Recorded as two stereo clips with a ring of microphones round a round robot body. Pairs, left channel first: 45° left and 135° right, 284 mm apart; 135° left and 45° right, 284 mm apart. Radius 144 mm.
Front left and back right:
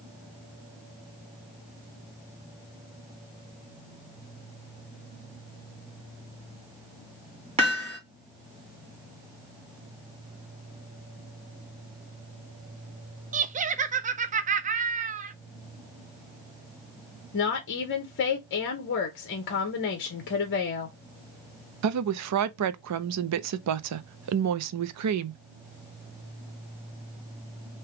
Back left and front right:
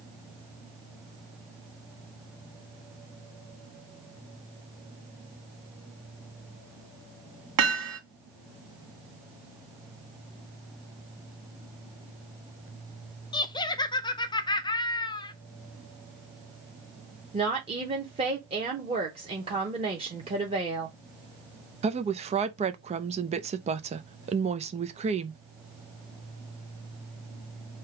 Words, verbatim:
Not even faith and works in combination could avail. Cover with fried breadcrumbs and bits of butter and moisten with cream.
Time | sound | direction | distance
7.6 | hammering | 65° right | 1.8 m
13.3 | laughter | 165° right | 0.5 m
17.3 | a woman speaking | 20° left | 0.8 m
21.8 | a woman speaking | 110° right | 0.5 m